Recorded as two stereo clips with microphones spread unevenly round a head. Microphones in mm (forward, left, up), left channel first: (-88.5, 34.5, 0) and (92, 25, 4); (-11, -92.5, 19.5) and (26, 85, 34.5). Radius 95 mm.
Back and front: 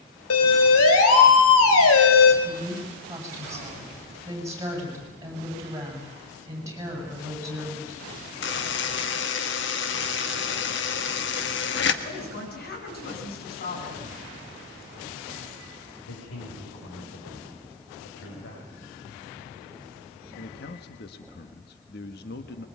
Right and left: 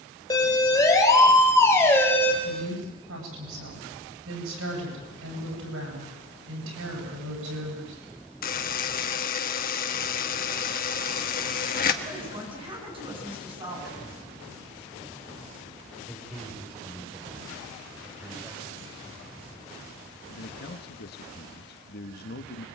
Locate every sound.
0.3 s a siren: 175° right, 5 m; by 2.3 s 175° left, 4 m
2.4 s a woman speaking: 70° left, 10 m
8.4 s a buzzer: 145° right, 1.5 m
12.0 s a woman speaking: 145° left, 9 m
16.1 s a man speaking: 160° left, 6 m
20.4 s a man speaking: 140° right, 1.4 m